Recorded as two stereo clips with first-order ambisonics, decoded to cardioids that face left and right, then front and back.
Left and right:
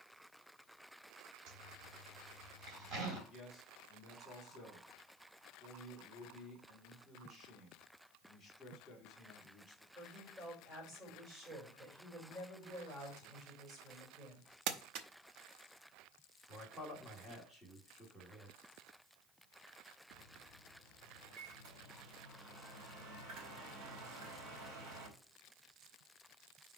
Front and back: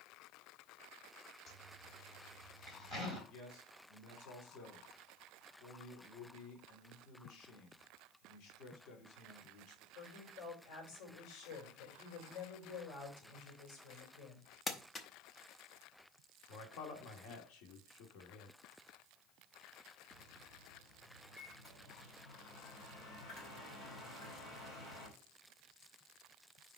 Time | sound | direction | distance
1.5 | a zipper | 65° right | 4.5 m
3.3 | a man speaking | 5° left | 2.5 m
9.9 | a woman speaking | 10° right | 4.5 m
14.7 | crumpling | 70° right | 0.8 m
16.5 | a man speaking | 10° right | 1.9 m
20.1 | a microwave | 60° right | 3.5 m